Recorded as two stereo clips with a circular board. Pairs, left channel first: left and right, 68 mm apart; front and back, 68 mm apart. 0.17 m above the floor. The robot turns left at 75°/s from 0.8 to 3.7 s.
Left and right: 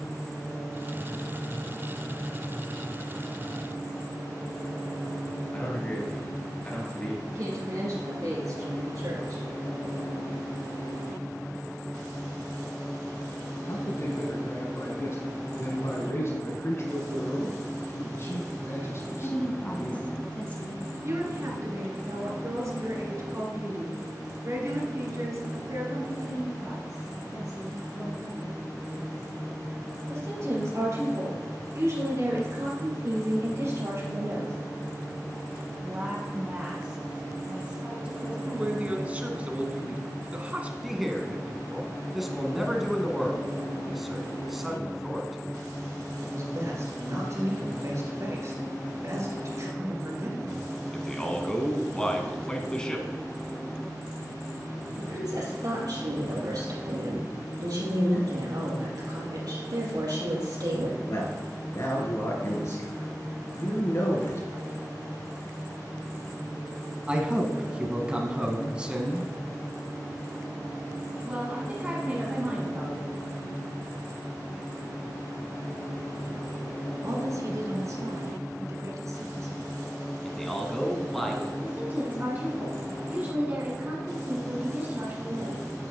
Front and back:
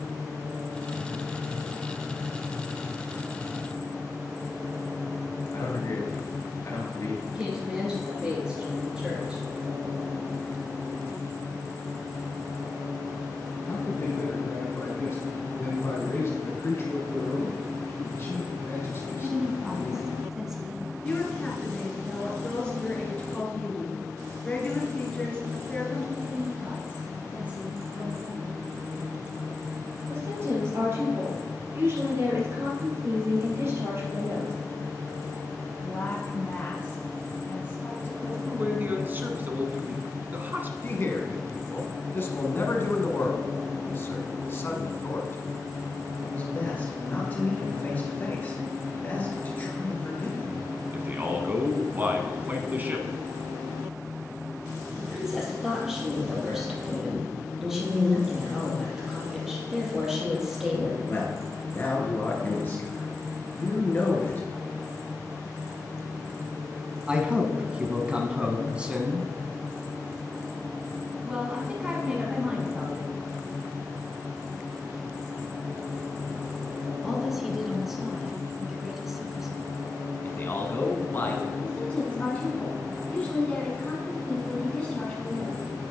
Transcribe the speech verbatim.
I don't agree. I don't believe Can't imagine a day that's going to church. I could think of an example like this. In my raising, the preacher would go early to achieve evangelism. Beginning processing. Testing. You are captivated by what those your age call beauty. Regular features, fair competing cuts. Essence of femininity. The symptoms are twofold. Usually there is constant oozing and discharge from the nose. Black mass and spectacles. Overly the unserviceable beauty, the hospitality people. This will never do in the world. He searched with sudden authority. It was best not to meet me face to face. Best to try and forget me. If they all go, why, we'll fight the ship. The princess thought she would overstep the moon, and she knew nothing at all about the cottage. Therefore, she would stay where we were. Well, now you are in the secret. You know it. I hope you will come home soon. Well, I think I've made up my mind about it. All this he did on the sly, in great secrecy. If they all go, why? The symptoms are twofold. Usually there is constant oozing and discharge from the nose.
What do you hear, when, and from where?
5.5 s a man speaking: 20° left, 3 m
7.2 s a woman speaking: 100° right, 3 m
13.7 s a man speaking: 50° left, 4.5 m
19.2 s a woman speaking: 110° left, 1.0 m
21.0 s a woman speaking: 70° right, 2.5 m
26.2 s a woman speaking: 115° right, 3.5 m
30.1 s a woman speaking: 135° right, 3.5 m
35.8 s a woman speaking: 40° right, 1.3 m
38.5 s a man speaking: 145° right, 1.2 m
40.8 s a man speaking: 5° right, 1.2 m
46.2 s a man speaking: 60° right, 3.5 m
50.9 s a man speaking: 150° left, 1.3 m
55.0 s a woman speaking: 95° right, 4 m
61.0 s a man speaking: 55° left, 3 m
67.1 s a man speaking: 140° right, 1.1 m
71.2 s a woman speaking: 130° right, 1.2 m
77.0 s a woman speaking: 95° right, 1.6 m
80.2 s a man speaking: 5° left, 1.5 m
81.6 s a woman speaking: 60° right, 1.3 m